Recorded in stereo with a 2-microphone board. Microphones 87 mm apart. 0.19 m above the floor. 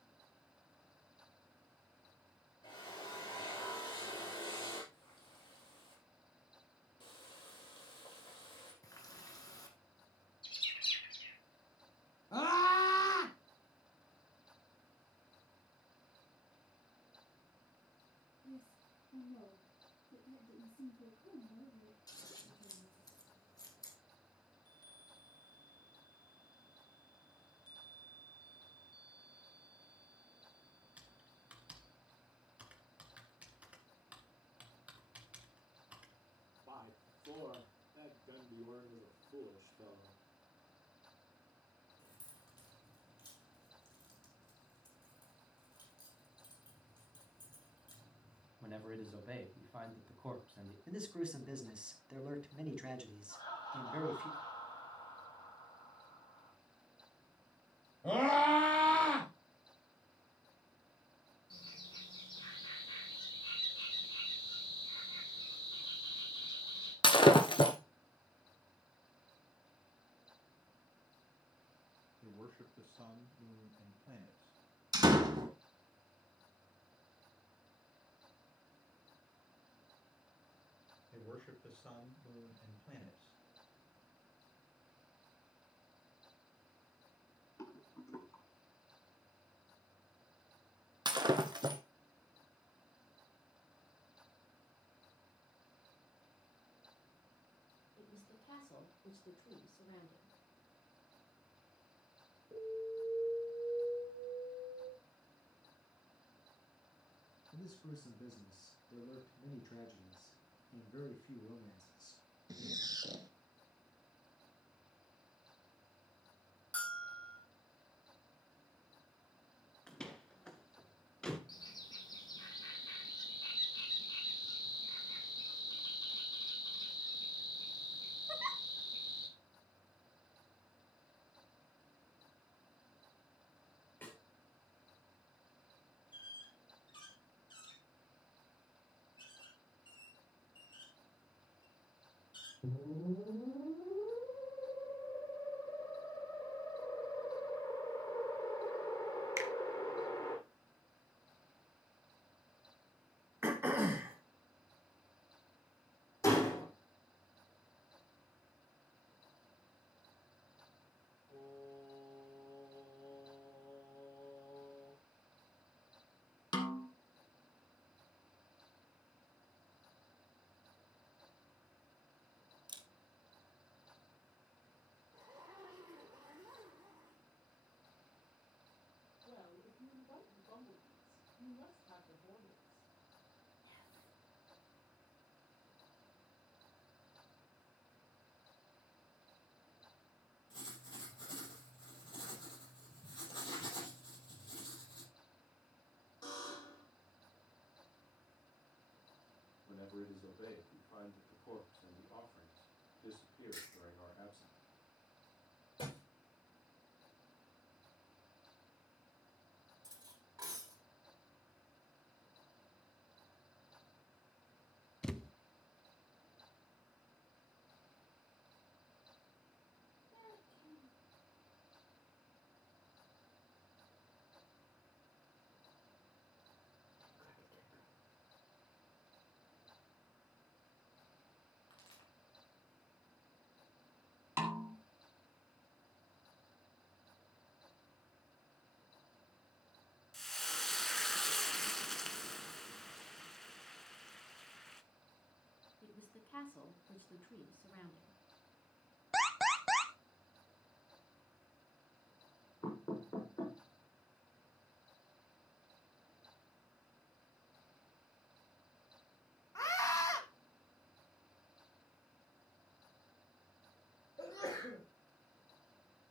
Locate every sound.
2.6 s a drill: 70° left (ahead or behind), 8 m
4.9 s a running tap: 75° left (ahead or behind), 5 m
8.8 s a running tap: 45° left (ahead or behind), 1.9 m
10.4 s a bird: 70° left (ahead or behind), 2.0 m
12.3 s a scream: 50° left (ahead or behind), 1.9 m
18.4 s a woman speaking: 65° left (ahead or behind), 9.5 m
22.1 s scissors: 45° left (ahead or behind), 1.7 m
24.5 s a chime: 55° left (ahead or behind), 3 m
31.0 s typing on a keyboard: 15° right (ahead or behind), 1.7 m
36.7 s a man speaking: 45° right (ahead or behind), 4 m
42.0 s keys jangling: 55° left (ahead or behind), 4 m
48.6 s a man speaking: 15° right (ahead or behind), 1.6 m
50.9 s a man speaking: 10° right (ahead or behind), 1.7 m
53.3 s laughter: 70° left (ahead or behind), 8.5 m
58.0 s a scream: 15° left (ahead or behind), 5 m
61.5 s a bird: 75° left (ahead or behind), 8 m
67.0 s breaking glass: 70° left (ahead or behind), 1.3 m
72.2 s a man speaking: 25° right (ahead or behind), 4 m
74.9 s a door slam: 50° right (ahead or behind), 1.5 m
81.1 s a man speaking: 10° left (ahead or behind), 5 m
87.6 s a rattle: 35° left (ahead or behind), 1.3 m
91.0 s breaking glass: 55° right (ahead or behind), 1.2 m
98.0 s a woman speaking: 80° left, 6 m
102.5 s an alarm: 25° right (ahead or behind), 4.5 m
107.5 s a man speaking: 55° left (ahead or behind), 1.9 m
112.5 s a squeak: 45° right (ahead or behind), 0.9 m
116.7 s a bell: 15° left (ahead or behind), 2.5 m
119.9 s a door slam: 10° left (ahead or behind), 1.7 m
121.5 s a bird: 50° left (ahead or behind), 1.6 m
128.3 s a giggle: 25° right (ahead or behind), 1.2 m
134.0 s a snare drum: 20° left (ahead or behind), 4 m
136.1 s a squeak: 60° left (ahead or behind), 2.5 m
142.6 s a whoosh: 45° left (ahead or behind), 3.5 m
149.4 s a finger snap: 35° right (ahead or behind), 1.2 m
153.4 s throat clearing: 30° right (ahead or behind), 2.5 m
156.2 s a door slam: 40° left (ahead or behind), 6 m
161.3 s singing: 75° left (ahead or behind), 8.5 m
166.5 s a snare drum: 55° left (ahead or behind), 1.6 m
172.7 s a camera shutter: 60° right (ahead or behind), 0.9 m
175.1 s a zipper: 55° right (ahead or behind), 4 m
179.2 s a woman speaking: 80° left, 7 m
183.6 s whispering: 60° left (ahead or behind), 5.5 m
190.5 s writing: 65° left (ahead or behind), 5.5 m
196.2 s a buzzer: 60° left (ahead or behind), 4 m
199.7 s a man speaking: 60° left (ahead or behind), 9.5 m
203.5 s chewing: 55° left (ahead or behind), 6 m
205.8 s a thud: 85° left, 9 m
209.8 s cutlery clinking: 50° right (ahead or behind), 4 m
215.0 s a thud: 10° left (ahead or behind), 0.5 m
220.1 s a child speaking: 55° left (ahead or behind), 8.5 m
227.0 s whispering: 35° right (ahead or behind), 3 m
231.7 s a pop: 75° left (ahead or behind), 5 m
234.4 s a snare drum: 30° right (ahead or behind), 1.7 m
240.1 s frying: 5° left (ahead or behind), 0.6 m
245.8 s a woman speaking: 20° left (ahead or behind), 2.5 m
249.1 s an alarm: centre (ahead or behind), 0.8 m
252.6 s knocking: 60° left (ahead or behind), 5.5 m
259.6 s a scream: 40° left (ahead or behind), 1.7 m
264.2 s a sneeze: 45° left (ahead or behind), 3.5 m